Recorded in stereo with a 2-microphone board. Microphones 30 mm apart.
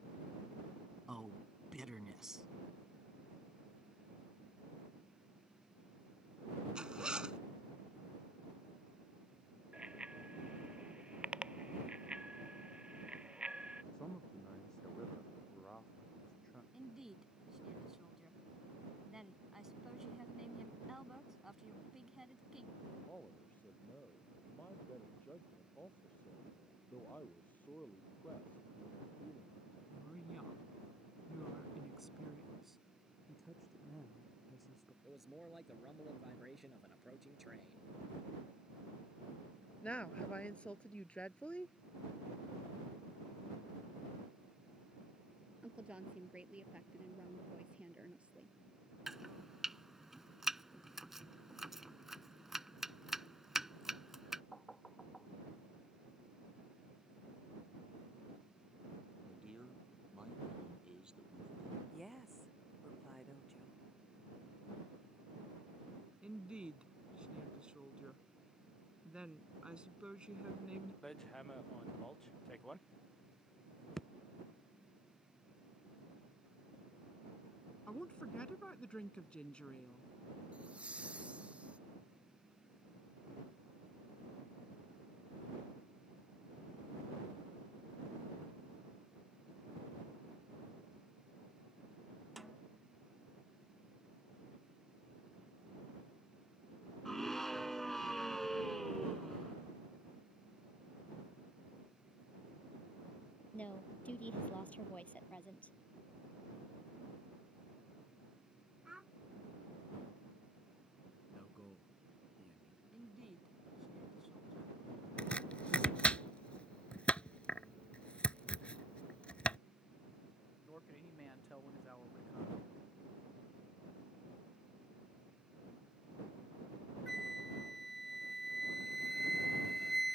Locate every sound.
1.1 s a man speaking: 20° right (ahead or behind)
6.8 s a zipper: 30° right (ahead or behind)
9.7 s a bicycle bell: 40° right (ahead or behind)
13.9 s a man speaking: 20° left (ahead or behind)
16.7 s a woman speaking: 20° right (ahead or behind)
23.1 s a man speaking: 75° left (ahead or behind)
29.9 s a woman speaking: 10° right (ahead or behind)
33.3 s a man speaking: centre (ahead or behind)
35.0 s a man speaking: 10° right (ahead or behind)
39.8 s a woman speaking: 45° left (ahead or behind)
45.6 s a woman speaking: 40° right (ahead or behind)
49.1 s chopping: 15° right (ahead or behind)
54.5 s knocking: 35° left (ahead or behind)
59.2 s a man speaking: 30° right (ahead or behind)
61.9 s a woman speaking: centre (ahead or behind)
66.2 s a woman speaking: 35° right (ahead or behind)
71.0 s hammering: 15° left (ahead or behind)
77.9 s a woman speaking: 35° left (ahead or behind)
80.5 s laughter: 45° right (ahead or behind)
92.4 s a snare drum: centre (ahead or behind)
97.0 s a scream: 10° left (ahead or behind)
103.5 s a woman speaking: 55° left (ahead or behind)
108.8 s a child speaking: 30° right (ahead or behind)
111.3 s a man speaking: 5° right (ahead or behind)
112.9 s a woman speaking: 15° right (ahead or behind)
115.2 s chopping: 40° left (ahead or behind)
120.6 s a man speaking: centre (ahead or behind)
127.1 s a flute: 5° left (ahead or behind)